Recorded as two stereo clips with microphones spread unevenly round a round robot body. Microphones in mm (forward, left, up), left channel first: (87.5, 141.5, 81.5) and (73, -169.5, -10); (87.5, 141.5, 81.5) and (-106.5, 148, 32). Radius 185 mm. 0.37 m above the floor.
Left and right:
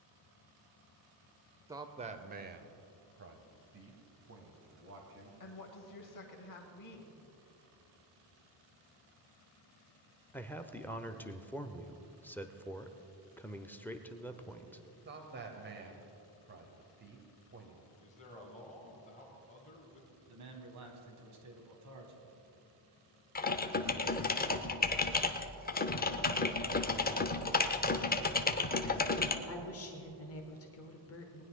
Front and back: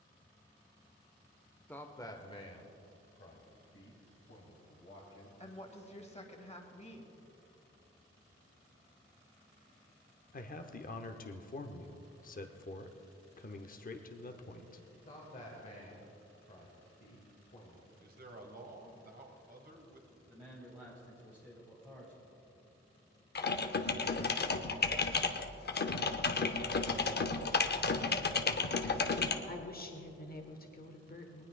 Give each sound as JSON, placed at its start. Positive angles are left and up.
{"t": 1.7, "sound": "a man speaking", "azimuth_deg": -105, "distance_m": 0.8}
{"t": 5.4, "sound": "a woman speaking", "azimuth_deg": 60, "distance_m": 2.0}
{"t": 10.3, "sound": "a man speaking", "azimuth_deg": -20, "distance_m": 0.9}
{"t": 15.1, "sound": "a man speaking", "azimuth_deg": -65, "distance_m": 1.7}
{"t": 18.0, "sound": "a man speaking", "azimuth_deg": 165, "distance_m": 2.5}
{"t": 20.3, "sound": "a man speaking", "azimuth_deg": -105, "distance_m": 3.0}
{"t": 23.4, "sound": "typing on a keyboard", "azimuth_deg": 15, "distance_m": 0.9}
{"t": 29.5, "sound": "a woman speaking", "azimuth_deg": 40, "distance_m": 1.6}